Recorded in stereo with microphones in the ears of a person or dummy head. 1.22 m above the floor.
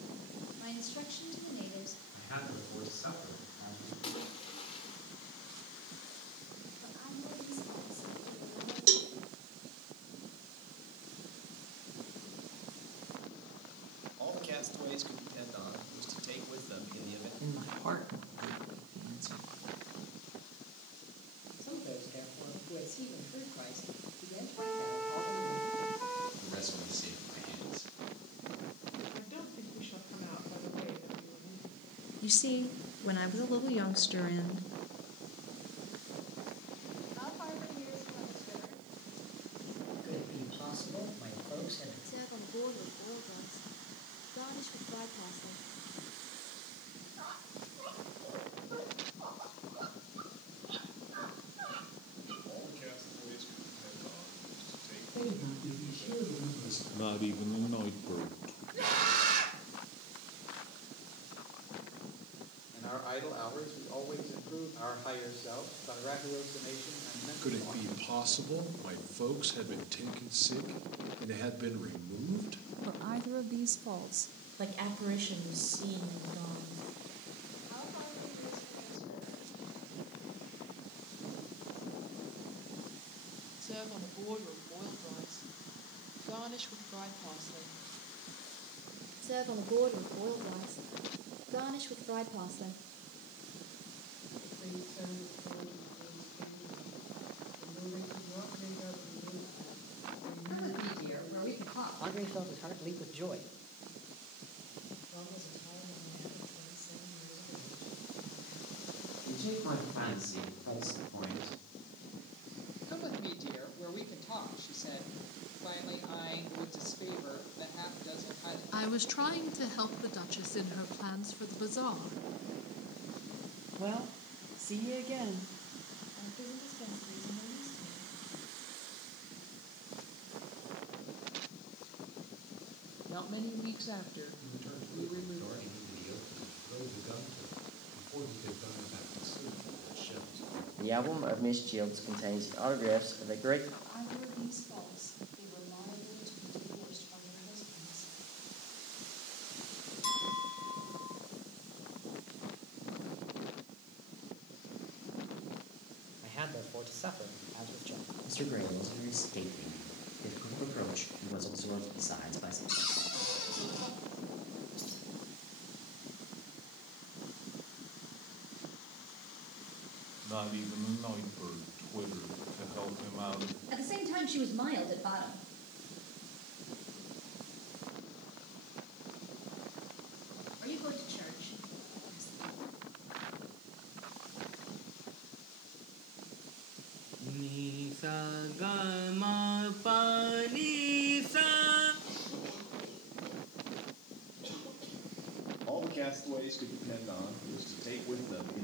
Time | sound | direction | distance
0.6 | a woman speaking | 75° left (ahead or behind) | 2.5 m
2.1 | a man speaking | 80° left | 6 m
4.0 | a splash | 30° left (ahead or behind) | 1.6 m
6.8 | a woman speaking | 65° left (ahead or behind) | 5.5 m
8.9 | a cowbell | 70° right (ahead or behind) | 1.4 m
14.2 | a man speaking | 85° right | 1.8 m
17.4 | a woman speaking | 80° right | 1.1 m
21.6 | a man speaking | 45° left (ahead or behind) | 2.5 m
24.6 | a flute | centre (ahead or behind) | 0.8 m
26.4 | a man speaking | 25° left (ahead or behind) | 5.5 m
29.1 | a woman speaking | 40° left (ahead or behind) | 2 m
32.2 | a woman speaking | 50° left (ahead or behind) | 0.8 m
37.1 | a woman speaking | 15° left (ahead or behind) | 3.5 m
40.0 | a man speaking | 10° left (ahead or behind) | 6 m
42.0 | a woman speaking | 50° left (ahead or behind) | 0.7 m
47.2 | a squeak | 30° right (ahead or behind) | 1.9 m
52.5 | a man speaking | 5° left (ahead or behind) | 5 m
55.1 | a woman speaking | 50° left (ahead or behind) | 4.5 m
56.9 | a man speaking | 35° left (ahead or behind) | 0.6 m
58.7 | a scream | 45° right (ahead or behind) | 4.5 m
62.7 | a man speaking | 30° left (ahead or behind) | 3.5 m
67.4 | a man speaking | 60° right (ahead or behind) | 1.6 m
72.8 | a woman speaking | 50° right (ahead or behind) | 0.5 m
74.6 | a woman speaking | 50° right (ahead or behind) | 1.4 m
77.7 | a woman speaking | 80° left | 5.5 m
83.6 | a woman speaking | centre (ahead or behind) | 1.7 m
89.2 | a woman speaking | 45° right (ahead or behind) | 0.7 m
94.4 | a woman speaking | 20° left (ahead or behind) | 6.5 m
100.5 | a woman speaking | 75° left (ahead or behind) | 1.7 m
102.0 | a man speaking | 5° left (ahead or behind) | 1.2 m
105.1 | a woman speaking | 55° left (ahead or behind) | 4.5 m
109.2 | a woman speaking | 85° left | 2.5 m
112.9 | a woman speaking | 25° left (ahead or behind) | 1.9 m
118.7 | a woman speaking | 75° left (ahead or behind) | 0.8 m
123.8 | a woman speaking | 15° right (ahead or behind) | 1.0 m
126.2 | a woman speaking | 35° left (ahead or behind) | 1.9 m
133.1 | a woman speaking | 20° left (ahead or behind) | 1.4 m
134.4 | a man speaking | 55° right (ahead or behind) | 3.5 m
140.8 | a man speaking | 15° right (ahead or behind) | 1.3 m
143.7 | a woman speaking | 20° left (ahead or behind) | 6.5 m
150.0 | a clink | 85° left | 5.5 m
156.2 | a man speaking | 30° right (ahead or behind) | 1.5 m
158.3 | a man speaking | 50° left (ahead or behind) | 1.9 m
162.7 | a cupboard door | 80° left | 4 m
164.8 | keys jangling | 25° left (ahead or behind) | 5.5 m
170.2 | a man speaking | 10° right (ahead or behind) | 2.0 m
173.7 | a woman speaking | 55° right (ahead or behind) | 2.0 m
180.6 | a woman speaking | 60° left (ahead or behind) | 3 m
187.2 | singing | 40° right (ahead or behind) | 0.7 m
192.0 | a cough | 5° left (ahead or behind) | 5.5 m
195.7 | a man speaking | 15° left (ahead or behind) | 1.8 m